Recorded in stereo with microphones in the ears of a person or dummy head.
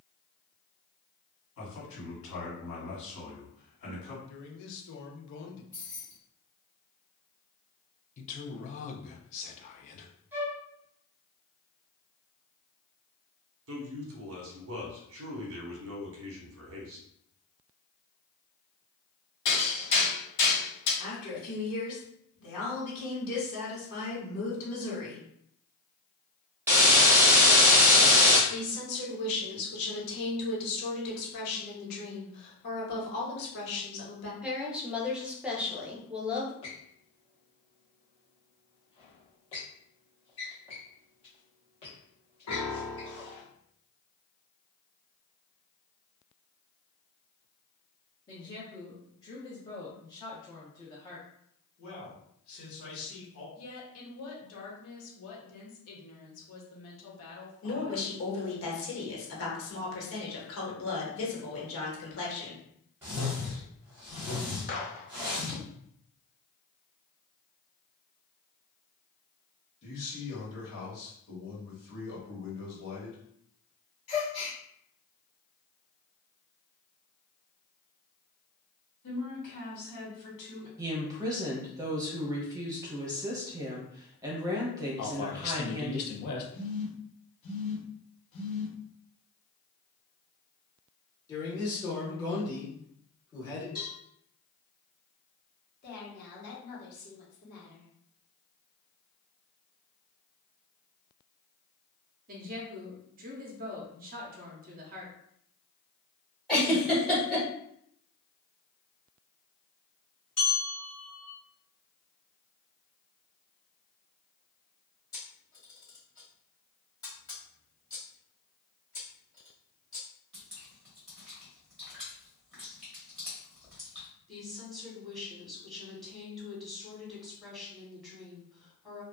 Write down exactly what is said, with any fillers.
I thought you looked tired when I last saw you, and a couple... During this storm, Gondi... Eat a rug, said Hyde. So youthful as he was, surely there was no occasion for haste. After a few years, they all became dissatisfied and moved to Missouri. These censored wishes, which have attained to a distorted expression in the dream, are above all expressions of a bad... Parents, mothers especially, will love... Then Jianpu drew his bow and shot Jorm through the heart. Well, since I see all... Yet, in what darkness, what dense ignorance was the mental battle fought? Nor was she overly fastidious about the small percentage of colored blood visible in John's complexion. Do you see yonder house, the one with three upper windows lighted? Simmer a calf's head for two... He imprisoned those who refused to assist him and ran things How in a high-handed... distant west. During this storm, Gondi, who had it... There now, let mother see what's the matter. Then Jianpu drew his bow and shot Jorm through the heart. These censored wishes, which have attained to a distorted expression in the dream, are a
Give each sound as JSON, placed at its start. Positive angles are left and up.
{"t": 1.6, "sound": "a man speaking", "side_deg": 65, "distance_m": 1.7}
{"t": 4.3, "sound": "a man speaking", "side_deg": 65, "distance_m": 0.7}
{"t": 5.7, "sound": "keys jangling", "side_deg": 15, "distance_m": 1.3}
{"t": 8.2, "sound": "a man speaking", "side_deg": 40, "distance_m": 0.5}
{"t": 10.3, "sound": "a flute", "side_deg": -10, "distance_m": 0.8}
{"t": 13.7, "sound": "a man speaking", "side_deg": -65, "distance_m": 0.8}
{"t": 19.4, "sound": "hammering", "side_deg": 65, "distance_m": 1.7}
{"t": 21.0, "sound": "a woman speaking", "side_deg": 70, "distance_m": 1.6}
{"t": 26.7, "sound": "a hiss", "side_deg": -10, "distance_m": 0.7}
{"t": 28.5, "sound": "a woman speaking", "side_deg": 55, "distance_m": 1.3}
{"t": 34.4, "sound": "a woman speaking", "side_deg": -5, "distance_m": 0.6}
{"t": 36.6, "sound": "a squeak", "side_deg": 30, "distance_m": 0.8}
{"t": 42.5, "sound": "a piano", "side_deg": 60, "distance_m": 1.0}
{"t": 48.3, "sound": "a woman speaking", "side_deg": 20, "distance_m": 0.6}
{"t": 51.8, "sound": "a man speaking", "side_deg": 70, "distance_m": 1.6}
{"t": 53.5, "sound": "a woman speaking", "side_deg": 75, "distance_m": 1.0}
{"t": 57.6, "sound": "a woman speaking", "side_deg": 70, "distance_m": 1.2}
{"t": 63.0, "sound": "a whoosh", "side_deg": -5, "distance_m": 0.7}
{"t": 64.7, "sound": "a gunshot", "side_deg": 40, "distance_m": 0.7}
{"t": 69.8, "sound": "a man speaking", "side_deg": 75, "distance_m": 1.4}
{"t": 74.1, "sound": "a gasp", "side_deg": 30, "distance_m": 1.0}
{"t": 79.0, "sound": "a woman speaking", "side_deg": 65, "distance_m": 1.7}
{"t": 80.8, "sound": "a woman speaking", "side_deg": -20, "distance_m": 0.8}
{"t": 85.0, "sound": "a man speaking", "side_deg": 55, "distance_m": 0.6}
{"t": 86.5, "sound": "a phone buzzing", "side_deg": 30, "distance_m": 1.0}
{"t": 91.3, "sound": "a man speaking", "side_deg": 20, "distance_m": 1.1}
{"t": 93.8, "sound": "a cowbell", "side_deg": 20, "distance_m": 1.5}
{"t": 95.8, "sound": "a woman speaking", "side_deg": 50, "distance_m": 1.2}
{"t": 102.3, "sound": "a woman speaking", "side_deg": -40, "distance_m": 0.6}
{"t": 106.5, "sound": "a giggle", "side_deg": 5, "distance_m": 1.2}
{"t": 110.4, "sound": "a bell", "side_deg": 35, "distance_m": 1.3}
{"t": 115.1, "sound": "a camera shutter", "side_deg": 20, "distance_m": 1.4}
{"t": 120.3, "sound": "dripping", "side_deg": 5, "distance_m": 0.9}
{"t": 124.3, "sound": "a woman speaking", "side_deg": 0, "distance_m": 1.2}